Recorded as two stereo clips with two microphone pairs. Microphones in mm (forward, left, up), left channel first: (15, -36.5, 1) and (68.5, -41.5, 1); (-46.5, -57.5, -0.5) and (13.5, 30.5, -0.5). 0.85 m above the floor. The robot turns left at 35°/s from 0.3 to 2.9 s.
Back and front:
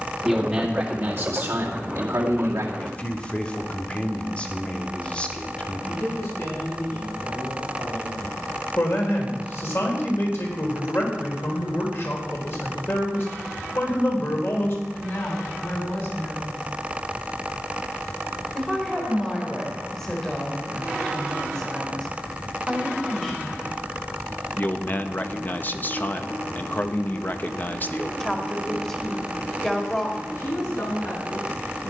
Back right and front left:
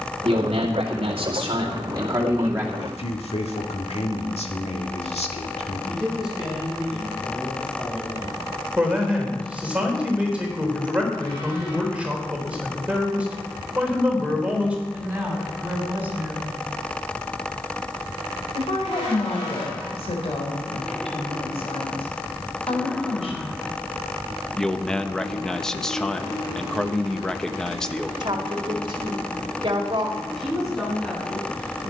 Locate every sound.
0.2 s a man speaking: 65° left, 2 m; by 2.7 s 20° right, 2 m
2.8 s a man speaking: 115° right, 1.9 m
5.9 s a man speaking: 145° left, 8 m
8.8 s a man speaking: 135° left, 4 m
14.9 s a woman speaking: 130° left, 5 m
18.6 s a woman speaking: 105° right, 4 m
24.6 s a man speaking: 155° left, 0.9 m
28.2 s a woman speaking: 95° left, 2 m
30.3 s a woman speaking: 145° left, 7 m